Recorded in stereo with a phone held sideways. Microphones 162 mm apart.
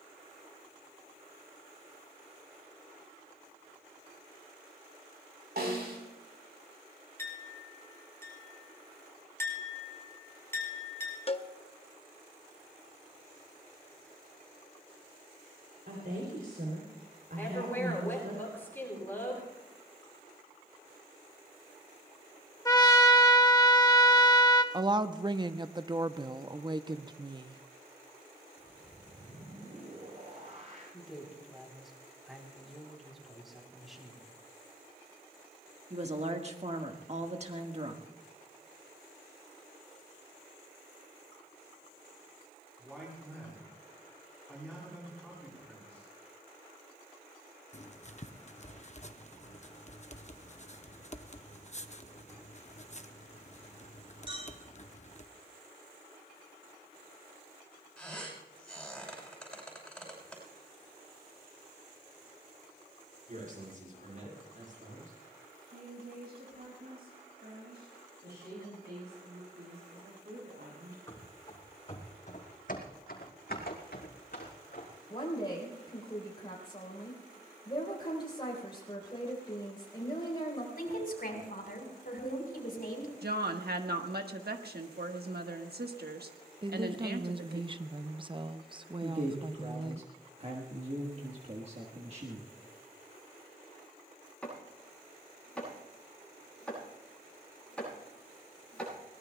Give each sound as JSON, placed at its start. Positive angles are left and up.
{"t": 5.6, "sound": "a snare drum", "side_deg": -80, "distance_m": 4.5}
{"t": 7.2, "sound": "a clink", "side_deg": 15, "distance_m": 5.0}
{"t": 11.3, "sound": "a cowbell", "side_deg": 35, "distance_m": 0.7}
{"t": 15.9, "sound": "a woman speaking", "side_deg": -70, "distance_m": 3.0}
{"t": 17.4, "sound": "a woman speaking", "side_deg": 10, "distance_m": 9.0}
{"t": 22.6, "sound": "a trumpet", "side_deg": 20, "distance_m": 1.1}
{"t": 24.7, "sound": "a woman speaking", "side_deg": -25, "distance_m": 0.6}
{"t": 28.6, "sound": "a whoosh", "side_deg": -45, "distance_m": 9.0}
{"t": 30.9, "sound": "a man speaking", "side_deg": 0, "distance_m": 3.5}
{"t": 35.9, "sound": "a woman speaking", "side_deg": -40, "distance_m": 1.6}
{"t": 42.8, "sound": "a man speaking", "side_deg": -10, "distance_m": 8.5}
{"t": 47.7, "sound": "writing", "side_deg": 45, "distance_m": 0.7}
{"t": 54.3, "sound": "a clink", "side_deg": -30, "distance_m": 6.0}
{"t": 58.0, "sound": "a squeak", "side_deg": 5, "distance_m": 6.0}
{"t": 63.3, "sound": "a man speaking", "side_deg": -55, "distance_m": 10.0}
{"t": 65.7, "sound": "a woman speaking", "side_deg": -80, "distance_m": 5.5}
{"t": 68.2, "sound": "a woman speaking", "side_deg": -80, "distance_m": 7.5}
{"t": 71.1, "sound": "running footsteps", "side_deg": 20, "distance_m": 3.0}
{"t": 75.1, "sound": "a woman speaking", "side_deg": 30, "distance_m": 4.0}
{"t": 80.8, "sound": "a woman speaking", "side_deg": 70, "distance_m": 4.5}
{"t": 83.2, "sound": "a woman speaking", "side_deg": -75, "distance_m": 1.5}
{"t": 86.6, "sound": "a woman speaking", "side_deg": -30, "distance_m": 0.7}
{"t": 89.0, "sound": "a man speaking", "side_deg": -40, "distance_m": 1.4}
{"t": 94.4, "sound": "chopping", "side_deg": 5, "distance_m": 8.5}